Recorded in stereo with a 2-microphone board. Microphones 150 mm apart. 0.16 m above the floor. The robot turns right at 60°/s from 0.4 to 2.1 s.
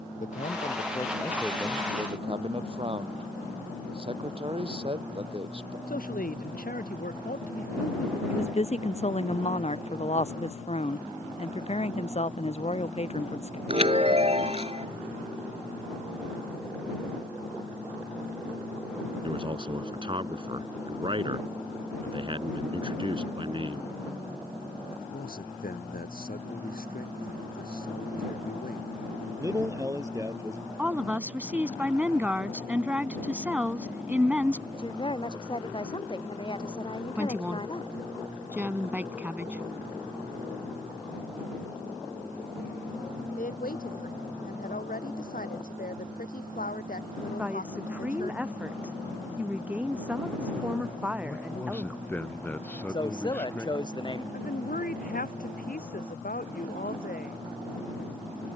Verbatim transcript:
The content of what I told them made the cabinet frown. The secretary said that they expect... Social aid and charity work ought to be... He was busy consoling a monarch for the loss of his throne, and preparing himself and his royal patron for escape. There was also a photographer and a writer, but they hadn't been introduced by name. What was it then that suddenly strengthened into so terribly late? Little Ella's death was... All of us were seized by men guards and dragged to cells in men's... She was very much excited by something. Henrietta said, "Are you twenty-one. German baked cabbage. They had waited and had already decided to bear the pretty flower-decked... By a supreme effort, he regained some of his former fire and eloquence. Then that so Zilla chose the name. I've been worried half to pieces about you all day.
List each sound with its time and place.
0.2 s a man speaking: 120° left; by 5.8 s 140° right
5.9 s a man speaking: 75° left (ahead or behind)
8.3 s a woman speaking: 45° left (ahead or behind)
13.7 s a chime: 45° right (ahead or behind)
19.2 s a man speaking: 35° right (ahead or behind)
24.8 s a man speaking: 80° left
29.4 s a man speaking: 20° right (ahead or behind)
30.8 s a woman speaking: 10° right (ahead or behind)
34.7 s a woman speaking: 35° left (ahead or behind)
37.2 s a woman speaking: 10° right (ahead or behind)
43.4 s a woman speaking: 70° left (ahead or behind)
47.4 s a woman speaking: 10° right (ahead or behind)
51.2 s a man speaking: 10° left (ahead or behind)
52.9 s a man speaking: 30° left (ahead or behind)
54.3 s a woman speaking: 75° left (ahead or behind)